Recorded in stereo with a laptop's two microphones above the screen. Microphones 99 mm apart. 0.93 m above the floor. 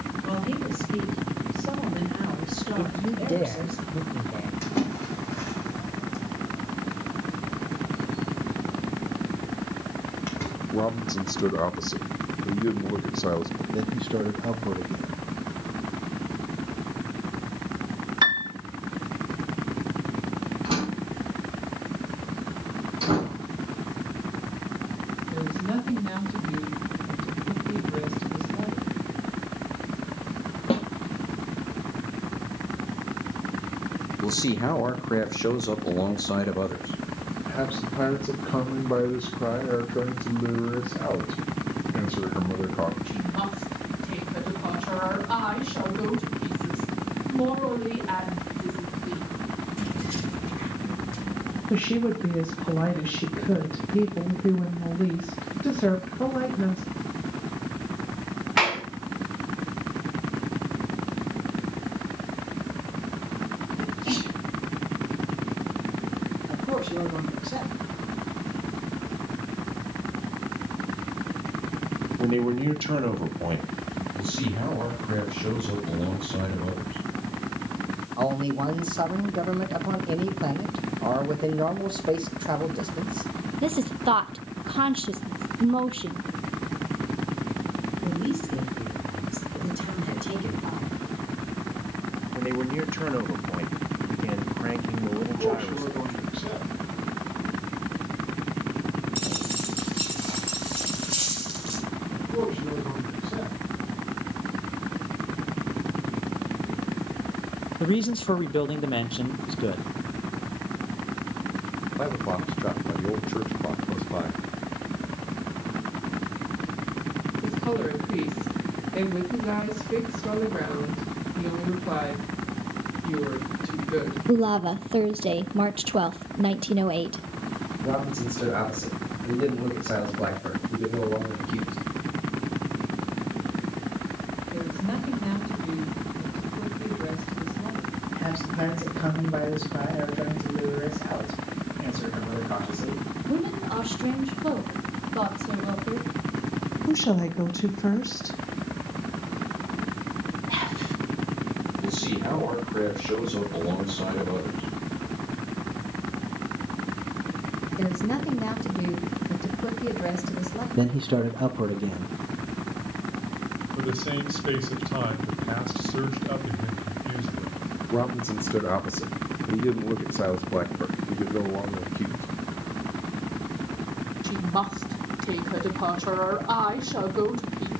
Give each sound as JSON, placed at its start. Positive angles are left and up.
{"t": 0.2, "sound": "a woman speaking", "side_deg": -20, "distance_m": 4.0}
{"t": 2.8, "sound": "a man speaking", "side_deg": 20, "distance_m": 1.1}
{"t": 4.6, "sound": "a splash", "side_deg": 25, "distance_m": 2.5}
{"t": 10.7, "sound": "a man speaking", "side_deg": 40, "distance_m": 0.5}
{"t": 13.7, "sound": "a man speaking", "side_deg": -50, "distance_m": 0.7}
{"t": 18.2, "sound": "a piano", "side_deg": -50, "distance_m": 0.7}
{"t": 20.6, "sound": "a door slam", "side_deg": -65, "distance_m": 5.0}
{"t": 25.3, "sound": "a woman speaking", "side_deg": -20, "distance_m": 4.0}
{"t": 30.7, "sound": "a snare drum", "side_deg": 70, "distance_m": 0.8}
{"t": 34.2, "sound": "a man speaking", "side_deg": 40, "distance_m": 0.9}
{"t": 37.5, "sound": "a man speaking", "side_deg": 15, "distance_m": 0.8}
{"t": 43.0, "sound": "a woman speaking", "side_deg": -10, "distance_m": 4.0}
{"t": 49.8, "sound": "keys jangling", "side_deg": -30, "distance_m": 5.5}
{"t": 51.7, "sound": "a woman speaking", "side_deg": 20, "distance_m": 1.1}
{"t": 58.6, "sound": "a clap", "side_deg": -5, "distance_m": 3.0}
{"t": 63.8, "sound": "a sneeze", "side_deg": -45, "distance_m": 4.5}
{"t": 66.5, "sound": "a man speaking", "side_deg": -40, "distance_m": 2.5}
{"t": 72.2, "sound": "a man speaking", "side_deg": -65, "distance_m": 1.7}
{"t": 74.1, "sound": "a man speaking", "side_deg": -65, "distance_m": 4.0}
{"t": 78.2, "sound": "a man speaking", "side_deg": -50, "distance_m": 1.2}
{"t": 83.6, "sound": "a woman speaking", "side_deg": -65, "distance_m": 0.6}
{"t": 88.0, "sound": "a woman speaking", "side_deg": -80, "distance_m": 3.0}
{"t": 92.3, "sound": "a man speaking", "side_deg": -25, "distance_m": 1.2}
{"t": 95.2, "sound": "a man speaking", "side_deg": -15, "distance_m": 3.0}
{"t": 99.2, "sound": "a dropped coin", "side_deg": -65, "distance_m": 4.0}
{"t": 102.1, "sound": "a man speaking", "side_deg": -15, "distance_m": 3.0}
{"t": 107.8, "sound": "a man speaking", "side_deg": 60, "distance_m": 0.6}
{"t": 112.0, "sound": "a man speaking", "side_deg": 15, "distance_m": 0.9}
{"t": 117.4, "sound": "a woman speaking", "side_deg": -5, "distance_m": 1.7}
{"t": 124.3, "sound": "a woman speaking", "side_deg": -70, "distance_m": 0.5}
{"t": 127.8, "sound": "a man speaking", "side_deg": -20, "distance_m": 4.5}
{"t": 134.5, "sound": "a woman speaking", "side_deg": -15, "distance_m": 4.5}
{"t": 138.2, "sound": "a man speaking", "side_deg": -25, "distance_m": 5.0}
{"t": 143.3, "sound": "a woman speaking", "side_deg": -70, "distance_m": 1.8}
{"t": 146.9, "sound": "a woman speaking", "side_deg": 35, "distance_m": 0.8}
{"t": 150.5, "sound": "whispering", "side_deg": -40, "distance_m": 4.0}
{"t": 151.8, "sound": "a man speaking", "side_deg": -40, "distance_m": 4.5}
{"t": 157.8, "sound": "a woman speaking", "side_deg": 30, "distance_m": 1.1}
{"t": 160.8, "sound": "a man speaking", "side_deg": -55, "distance_m": 0.7}
{"t": 163.8, "sound": "a man speaking", "side_deg": -65, "distance_m": 1.8}
{"t": 167.9, "sound": "a man speaking", "side_deg": 25, "distance_m": 0.9}
{"t": 174.2, "sound": "a woman speaking", "side_deg": -45, "distance_m": 1.4}